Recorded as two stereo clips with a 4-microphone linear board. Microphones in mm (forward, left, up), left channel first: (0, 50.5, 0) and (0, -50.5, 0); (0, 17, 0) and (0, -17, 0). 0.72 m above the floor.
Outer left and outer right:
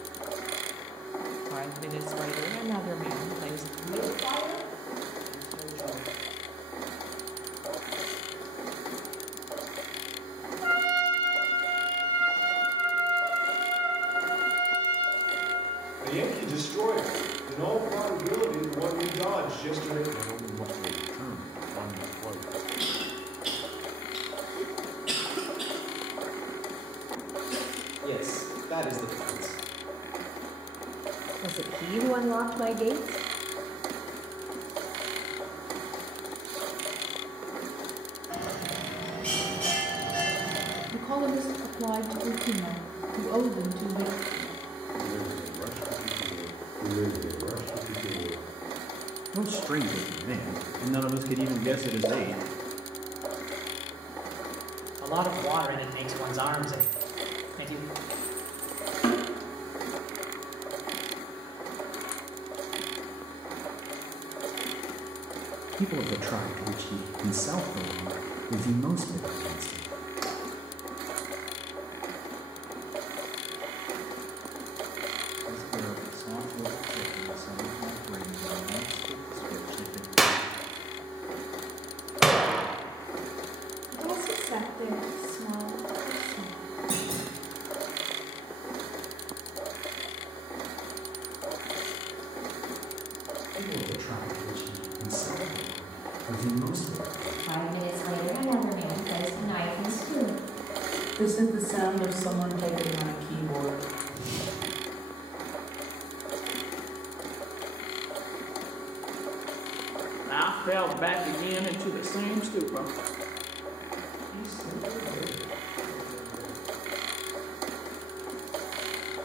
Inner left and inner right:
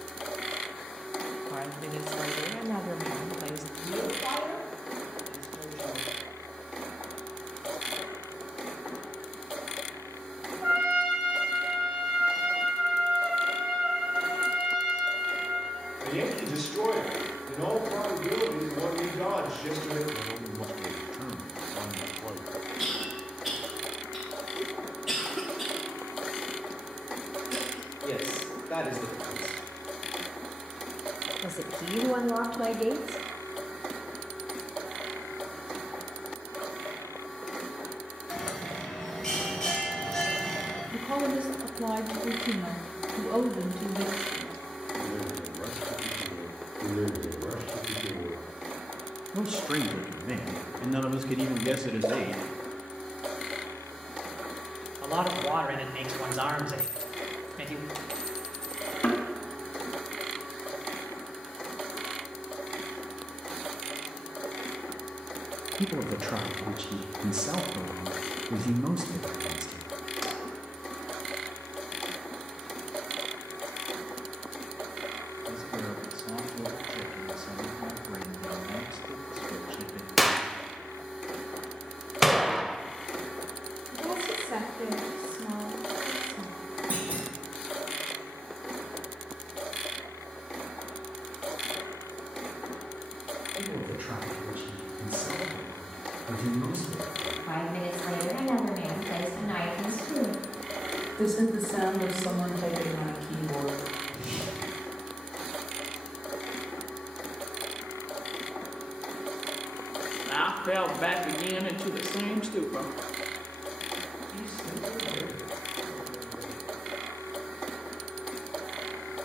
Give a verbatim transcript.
Five minutes later, another man placed no fire and no joy. A Yankee destroyer. In all probability, the one we dodged yesterday. Only what will return on that flight. Yes, that is the case. Was it he who unlocked my gates? The colonists applied to Ultima, who owed them to victory. No strange looking man, and none of us could even guess at his age. A lot of water in it makes one's arms ache. Thank you. People of the tribe to which he himself belonged would be most bitter against him. Five minutes later, another man placed a knife in his food. This is the sound of someone typing on a keyboard. I fell back again into the same stupor.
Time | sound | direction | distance
1.5 | a woman speaking | centre (ahead or behind) | 0.6 m
3.8 | a woman speaking | 20° left (ahead or behind) | 4 m
10.6 | a trumpet | 60° right (ahead or behind) | 2.5 m
16.0 | a woman speaking | 5° right (ahead or behind) | 2.5 m
20.1 | a man speaking | 20° right (ahead or behind) | 0.6 m
22.8 | a cough | 5° right (ahead or behind) | 1.3 m
28.0 | a man speaking | 60° left (ahead or behind) | 1.8 m
31.4 | a woman speaking | 10° right (ahead or behind) | 0.6 m
38.3 | a bell | 15° left (ahead or behind) | 4 m
40.9 | a woman speaking | 45° right (ahead or behind) | 1.1 m
45.0 | a man speaking | centre (ahead or behind) | 1.2 m
46.8 | a man speaking | 55° right (ahead or behind) | 2.0 m
49.3 | a man speaking | 20° right (ahead or behind) | 0.6 m
52.0 | a splash | 55° right (ahead or behind) | 1.2 m
55.0 | a man speaking | 40° right (ahead or behind) | 0.8 m
56.8 | a dropped coin | 20° left (ahead or behind) | 0.8 m
59.0 | a thud | 50° left (ahead or behind) | 2.5 m
65.8 | a man speaking | 25° right (ahead or behind) | 0.7 m
70.2 | tapping | centre (ahead or behind) | 2.5 m
75.5 | a man speaking | 25° right (ahead or behind) | 0.9 m
80.2 | a gunshot | 5° right (ahead or behind) | 0.7 m
83.9 | a woman speaking | 50° right (ahead or behind) | 1.5 m
86.9 | a clunk | 70° right (ahead or behind) | 2.5 m
93.6 | a man speaking | 70° right (ahead or behind) | 3 m
97.5 | a woman speaking | 60° left (ahead or behind) | 3 m
99.3 | typing on a keyboard | 5° left (ahead or behind) | 1.5 m
104.1 | a whoosh | 30° right (ahead or behind) | 2 m
110.3 | a woman speaking | 25° left (ahead or behind) | 0.7 m
114.3 | a man speaking | 45° left (ahead or behind) | 4 m